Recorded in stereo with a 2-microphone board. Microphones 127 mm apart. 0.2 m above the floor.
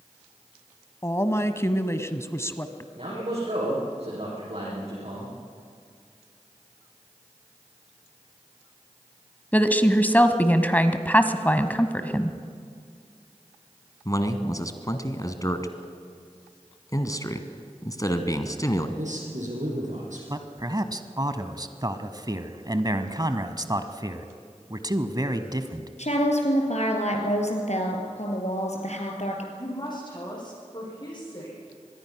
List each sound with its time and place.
1.0 s a woman speaking: 20° left (ahead or behind), 1.0 m
3.0 s a man speaking: 55° right (ahead or behind), 9 m
9.5 s a woman speaking: 15° left (ahead or behind), 1.1 m
14.1 s a man speaking: 30° left (ahead or behind), 1.5 m
19.0 s a man speaking: 75° right (ahead or behind), 7 m
20.3 s a man speaking: 30° right (ahead or behind), 1.2 m
26.0 s a woman speaking: 60° left (ahead or behind), 3.5 m
29.6 s a woman speaking: 35° left (ahead or behind), 9 m